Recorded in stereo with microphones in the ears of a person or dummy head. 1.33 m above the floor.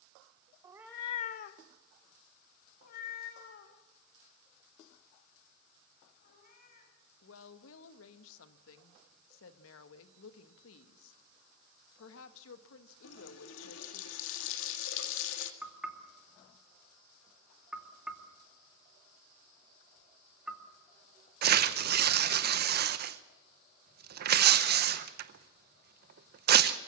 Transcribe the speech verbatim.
Well, we'll arrange something, said Merriwig, looking pleased. Perhaps your Prince Udo would take you.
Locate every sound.
0.6 s a cat meowing: 20° right (ahead or behind), 0.5 m; by 6.9 s 55° left (ahead or behind), 5.5 m
7.2 s a woman speaking: 80° left, 1.4 m
13.0 s a running tap: 75° left (ahead or behind), 1.8 m
15.6 s knocking: 5° right (ahead or behind), 2.5 m
21.4 s tearing paper: 55° right (ahead or behind), 0.8 m